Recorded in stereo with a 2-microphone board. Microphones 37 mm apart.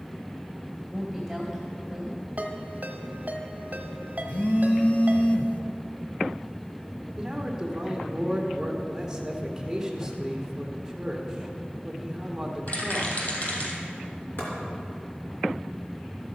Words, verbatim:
Won't be delicate, will it? How would divine Lord work less efficaciously for the church when he hung on the cross?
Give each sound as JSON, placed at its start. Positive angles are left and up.
{"t": 0.8, "sound": "a woman speaking", "side_deg": 0, "distance_m": 2.0}
{"t": 2.4, "sound": "a ringtone", "side_deg": -45, "distance_m": 1.3}
{"t": 4.3, "sound": "a phone buzzing", "side_deg": 45, "distance_m": 0.7}
{"t": 7.2, "sound": "a man speaking", "side_deg": -15, "distance_m": 1.6}
{"t": 12.7, "sound": "a rattle", "side_deg": 60, "distance_m": 3.0}
{"t": 14.4, "sound": "chopping", "side_deg": 70, "distance_m": 3.5}